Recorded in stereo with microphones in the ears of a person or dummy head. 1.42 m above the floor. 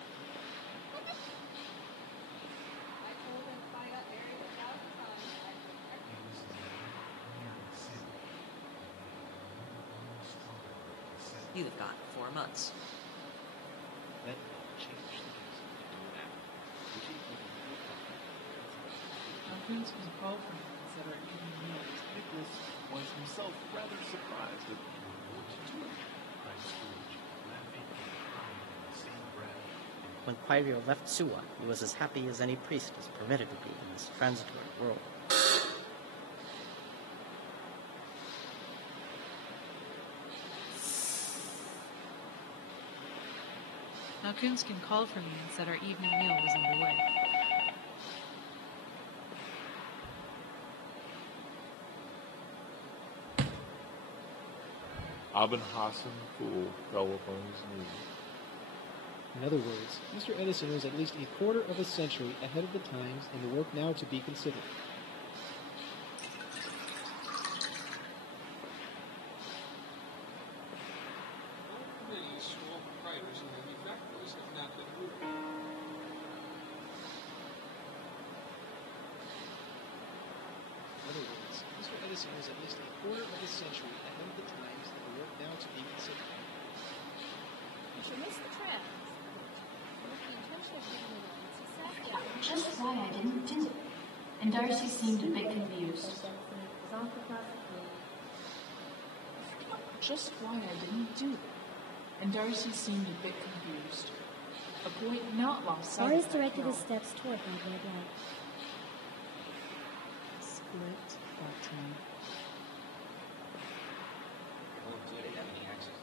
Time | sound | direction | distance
0.9 | a giggle | 15° right (ahead or behind) | 1.5 m
3.0 | a woman speaking | 35° left (ahead or behind) | 5.5 m
6.1 | a man speaking | 5° left (ahead or behind) | 8 m
11.5 | a man speaking | 75° left (ahead or behind) | 1.6 m
14.2 | a man speaking | 5° left (ahead or behind) | 2.5 m
19.5 | a woman speaking | 20° right (ahead or behind) | 3 m
22.1 | a man speaking | 15° right (ahead or behind) | 2 m
24.9 | a man speaking | 5° left (ahead or behind) | 4.5 m
30.3 | a man speaking | 60° right (ahead or behind) | 0.7 m
35.3 | a buzzer | 45° right (ahead or behind) | 1.9 m
40.7 | a whoosh | 60° left (ahead or behind) | 3.5 m
44.2 | a woman speaking | 75° left (ahead or behind) | 0.8 m
46.0 | a doorbell | 25° left (ahead or behind) | 0.5 m
50.0 | a thud | 35° right (ahead or behind) | 0.9 m
55.3 | a man speaking | 15° left (ahead or behind) | 0.8 m
59.3 | a man speaking | 30° left (ahead or behind) | 0.6 m
66.2 | dripping | 85° left | 9 m
71.7 | a man speaking | 20° left (ahead or behind) | 4 m
75.2 | a piano | 5° left (ahead or behind) | 4 m
81.0 | a man speaking | 50° left (ahead or behind) | 1.5 m
88.0 | a woman speaking | 15° right (ahead or behind) | 1.5 m
91.8 | a woman speaking | 5° left (ahead or behind) | 9.5 m
95.2 | a woman speaking | 5° right (ahead or behind) | 3 m
99.4 | a woman speaking | 20° right (ahead or behind) | 3 m
106.0 | a woman speaking | 30° right (ahead or behind) | 0.6 m
110.4 | a woman speaking | 70° left (ahead or behind) | 0.6 m
114.7 | a man speaking | 15° left (ahead or behind) | 7.5 m